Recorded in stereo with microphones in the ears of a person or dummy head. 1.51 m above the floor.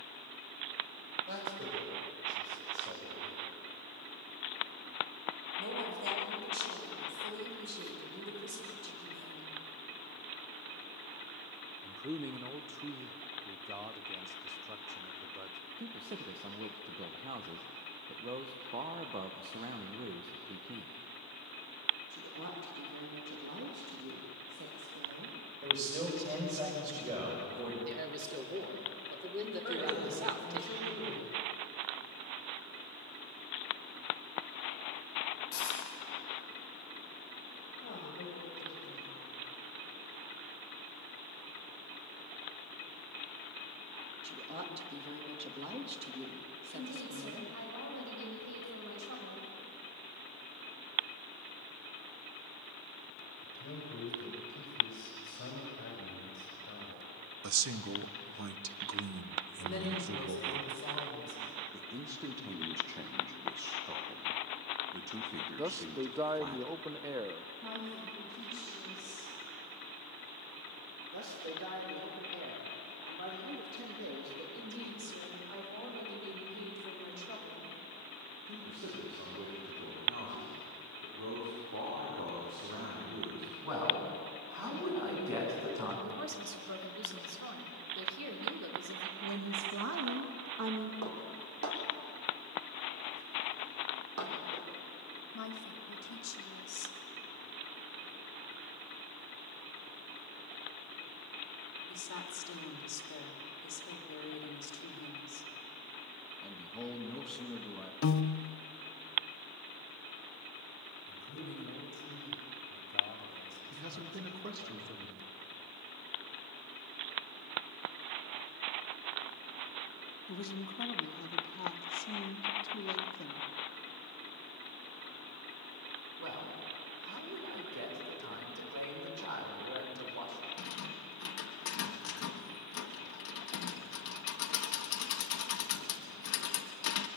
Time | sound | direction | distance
1.3 | a man speaking | 35° right (ahead or behind) | 7.5 m
5.6 | a woman speaking | 60° right (ahead or behind) | 5.5 m
11.8 | a man speaking | 20° right (ahead or behind) | 1.0 m
15.8 | a man speaking | 30° right (ahead or behind) | 0.9 m
22.1 | a woman speaking | 60° right (ahead or behind) | 2.5 m
25.6 | a man speaking | 35° right (ahead or behind) | 6.5 m
27.8 | a man speaking | 45° right (ahead or behind) | 4.5 m
29.6 | a man speaking | 20° left (ahead or behind) | 8.5 m
35.5 | a dropped coin | 15° left (ahead or behind) | 8.5 m
37.8 | a woman speaking | 45° left (ahead or behind) | 6.5 m
44.2 | a woman speaking | 30° right (ahead or behind) | 3 m
46.7 | a woman speaking | 80° right | 7 m
53.4 | a man speaking | 40° left (ahead or behind) | 5.5 m
57.4 | a man speaking | 70° right (ahead or behind) | 1.2 m
59.6 | a woman speaking | 25° left (ahead or behind) | 7 m
61.7 | a man speaking | 20° right (ahead or behind) | 1.4 m
65.6 | a man speaking | 15° right (ahead or behind) | 0.6 m
67.6 | a woman speaking | 5° right (ahead or behind) | 4.5 m
71.1 | a man speaking | 65° right (ahead or behind) | 3.5 m
74.5 | a woman speaking | 75° right (ahead or behind) | 6.5 m
78.5 | a man speaking | 55° right (ahead or behind) | 4.5 m
83.6 | a man speaking | 20° right (ahead or behind) | 9 m
86.0 | a woman speaking | 85° right | 3.5 m
89.2 | a woman speaking | 75° right (ahead or behind) | 1.9 m
91.0 | dishes clattering | 70° right (ahead or behind) | 3 m
95.3 | a woman speaking | 70° left (ahead or behind) | 2 m
101.9 | a woman speaking | 55° left (ahead or behind) | 2.5 m
106.4 | a man speaking | 10° left (ahead or behind) | 2.5 m
108.0 | a piano | 60° left (ahead or behind) | 0.9 m
111.1 | a man speaking | 40° left (ahead or behind) | 6 m
113.7 | a man speaking | 50° right (ahead or behind) | 3 m
120.3 | a woman speaking | 60° left (ahead or behind) | 1.2 m
126.2 | a man speaking | 70° right (ahead or behind) | 4.5 m
130.6 | a rattle | 55° left (ahead or behind) | 1.4 m